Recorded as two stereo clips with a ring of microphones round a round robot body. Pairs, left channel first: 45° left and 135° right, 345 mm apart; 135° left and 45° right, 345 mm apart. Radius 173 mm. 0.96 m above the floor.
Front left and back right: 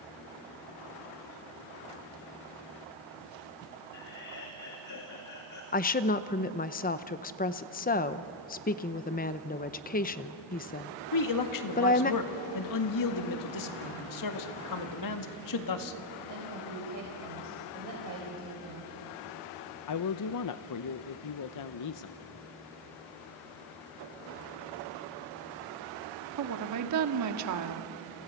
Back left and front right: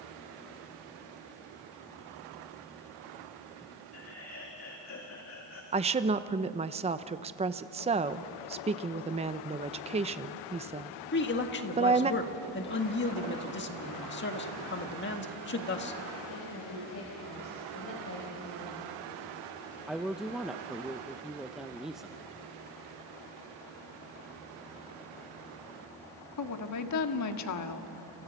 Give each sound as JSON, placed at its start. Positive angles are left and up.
{"t": 3.9, "sound": "laughter", "azimuth_deg": 85, "distance_m": 2.5}
{"t": 5.7, "sound": "a woman speaking", "azimuth_deg": 10, "distance_m": 0.8}
{"t": 11.1, "sound": "a man speaking", "azimuth_deg": 75, "distance_m": 1.7}
{"t": 16.3, "sound": "a woman speaking", "azimuth_deg": -175, "distance_m": 4.5}
{"t": 19.9, "sound": "a woman speaking", "azimuth_deg": 45, "distance_m": 0.6}
{"t": 26.4, "sound": "a woman speaking", "azimuth_deg": 180, "distance_m": 1.6}